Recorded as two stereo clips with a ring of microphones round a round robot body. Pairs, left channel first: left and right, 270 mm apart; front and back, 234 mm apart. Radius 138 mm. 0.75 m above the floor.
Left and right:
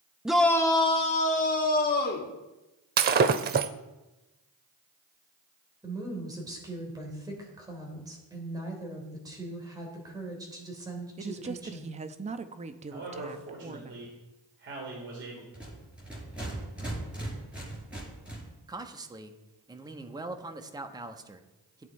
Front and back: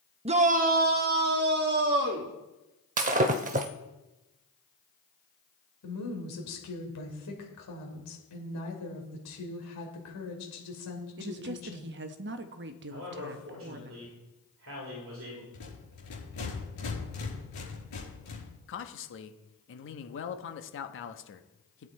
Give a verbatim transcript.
Goal! The moon was obscured by thick clouds, and neither of the two had the courage to descend It to is the just that he kitchen. has not a great deal of However, tact or fortunately, method. Hallie was able. Cautiously, and leaning well upon the stout baluster, he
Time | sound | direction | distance
0.2 | a shout | 170° right | 0.7 m
3.0 | breaking glass | 130° right | 0.6 m
5.8 | a woman speaking | 15° right | 3 m
11.2 | a woman speaking | 150° right | 0.8 m
12.9 | a man speaking | 140° right | 2 m
15.5 | a rattle | 5° right | 5 m
18.7 | a man speaking | 15° right | 1.0 m